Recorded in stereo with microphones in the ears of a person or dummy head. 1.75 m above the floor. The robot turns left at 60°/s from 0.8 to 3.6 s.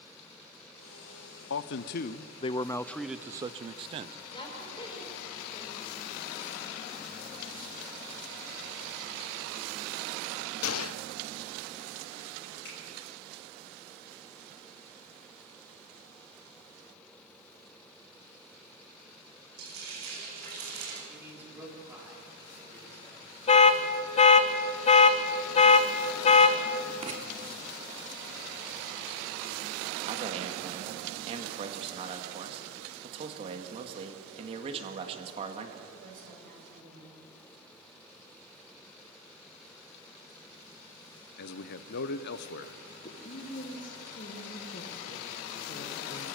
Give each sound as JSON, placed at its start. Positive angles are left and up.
{"t": 1.5, "sound": "a man speaking", "azimuth_deg": 95, "distance_m": 0.6}
{"t": 4.3, "sound": "a woman speaking", "side_deg": 30, "distance_m": 5.5}
{"t": 10.6, "sound": "a gunshot", "side_deg": 80, "distance_m": 0.6}
{"t": 12.7, "sound": "a finger snap", "side_deg": 60, "distance_m": 7.0}
{"t": 19.6, "sound": "frying", "side_deg": -65, "distance_m": 9.0}
{"t": 21.1, "sound": "a man speaking", "side_deg": -10, "distance_m": 5.5}
{"t": 23.5, "sound": "an alarm", "side_deg": 35, "distance_m": 1.3}
{"t": 27.0, "sound": "writing", "side_deg": -40, "distance_m": 3.0}
{"t": 30.1, "sound": "a man speaking", "side_deg": -30, "distance_m": 2.0}
{"t": 35.9, "sound": "a woman speaking", "side_deg": -50, "distance_m": 8.0}
{"t": 41.4, "sound": "a man speaking", "side_deg": 55, "distance_m": 0.9}
{"t": 42.9, "sound": "a woman speaking", "side_deg": 40, "distance_m": 2.0}